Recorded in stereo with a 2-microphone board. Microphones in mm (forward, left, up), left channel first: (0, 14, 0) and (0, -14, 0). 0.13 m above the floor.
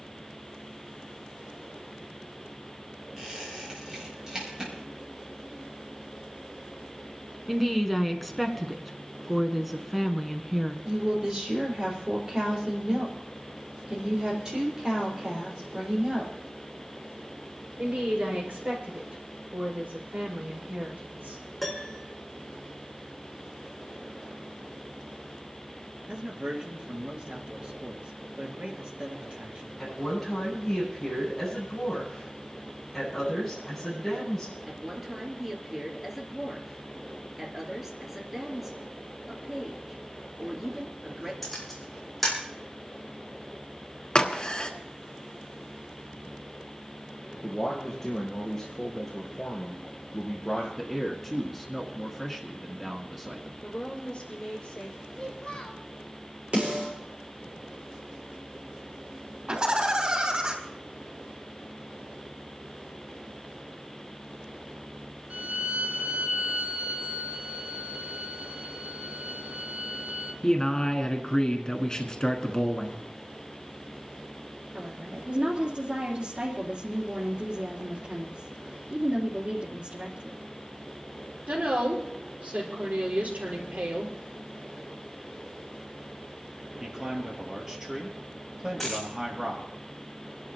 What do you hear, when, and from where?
3.2 s a squeak: 20° right (ahead or behind), 6.5 m
7.5 s a woman speaking: 5° right (ahead or behind), 1.0 m
10.8 s a woman speaking: 25° right (ahead or behind), 4.5 m
17.8 s a woman speaking: 60° right (ahead or behind), 6.5 m
21.6 s a piano: 5° left (ahead or behind), 3.5 m
26.1 s a man speaking: 50° right (ahead or behind), 2.5 m
29.8 s a woman speaking: 5° left (ahead or behind), 10 m
34.7 s a woman speaking: 10° right (ahead or behind), 3 m
41.4 s a camera shutter: 5° left (ahead or behind), 5.5 m
44.1 s a crack: 30° left (ahead or behind), 1.3 m
47.3 s a man speaking: 20° left (ahead or behind), 3 m
50.8 s a man speaking: 10° right (ahead or behind), 1.3 m
53.6 s a woman speaking: 30° left (ahead or behind), 5 m
55.2 s a child speaking: 30° left (ahead or behind), 4.5 m
56.5 s a snare drum: 45° right (ahead or behind), 8.5 m
59.5 s laughter: 45° right (ahead or behind), 4.5 m
65.3 s a violin: 55° right (ahead or behind), 1.1 m
70.4 s a man speaking: 25° left (ahead or behind), 1.2 m
74.7 s a woman speaking: 45° right (ahead or behind), 3 m
81.5 s a woman speaking: 65° right (ahead or behind), 4 m
86.8 s a man speaking: 20° right (ahead or behind), 3 m
88.8 s a dropped coin: 5° left (ahead or behind), 4 m